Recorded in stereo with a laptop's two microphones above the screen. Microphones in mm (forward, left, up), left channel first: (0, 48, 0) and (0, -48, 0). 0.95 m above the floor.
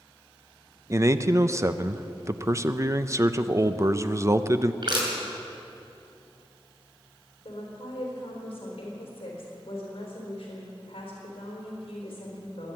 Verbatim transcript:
In eighteen oh seven, the persevering search of Olbers resulted in... The reply of Congress on April sixth was a resolution passed with only a few dissenting votes.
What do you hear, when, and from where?
0.9 s a man speaking: 30° right (ahead or behind), 0.5 m
4.8 s crushing: 55° right (ahead or behind), 6.5 m
7.5 s a woman speaking: 75° left (ahead or behind), 3.5 m